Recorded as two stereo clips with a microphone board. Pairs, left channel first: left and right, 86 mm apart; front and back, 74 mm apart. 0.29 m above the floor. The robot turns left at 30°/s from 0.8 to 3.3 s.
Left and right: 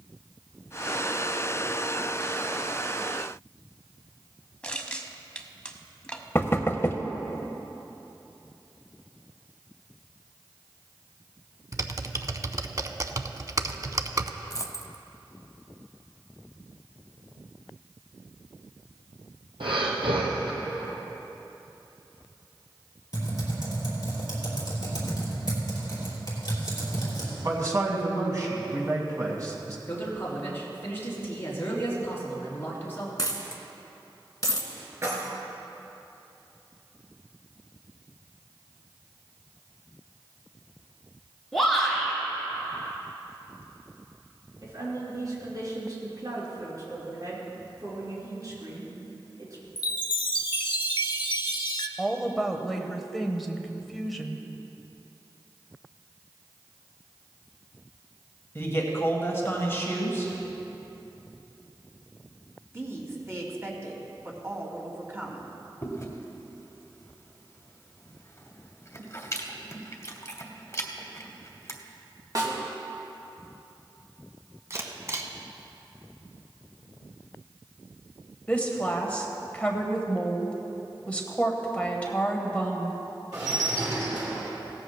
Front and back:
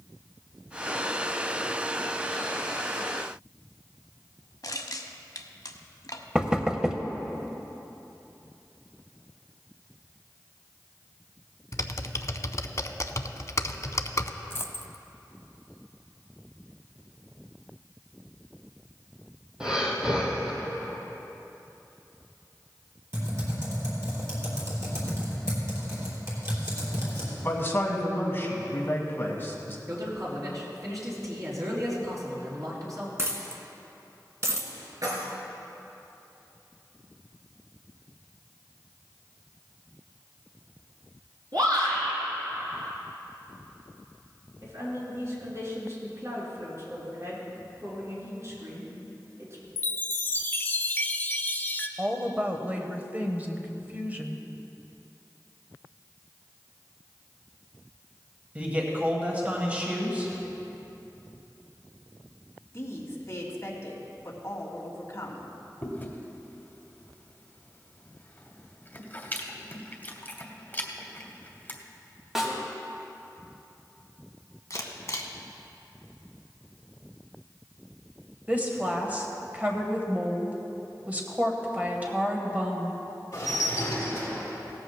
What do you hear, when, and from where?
4.6 s crushing: 15° left, 0.9 m
6.3 s knocking: 110° left, 0.7 m
11.7 s typing on a keyboard: 45° right, 0.6 m
14.5 s a dropped coin: 50° left, 0.7 m
19.6 s breathing: 100° right, 1.9 m
23.1 s typing on a keyboard: 135° left, 4 m
27.4 s a man speaking: 55° right, 2.5 m
29.9 s a man speaking: 150° left, 4 m
33.2 s a dropped coin: 135° left, 1.4 m
35.0 s keys jangling: 145° right, 3 m
41.5 s a shout: 175° left, 4 m
44.6 s a woman speaking: 135° right, 4 m
49.8 s a chime: 65° left, 0.5 m
52.0 s a woman speaking: straight behind, 1.0 m
58.5 s a man speaking: 125° left, 1.5 m
62.7 s a woman speaking: 40° right, 2.5 m
65.8 s chewing: 50° left, 1.3 m
72.3 s a snare drum: 95° right, 2 m
74.7 s a camera shutter: 40° right, 1.3 m
78.5 s a woman speaking: 145° left, 1.4 m
83.3 s dishes clattering: 45° right, 5 m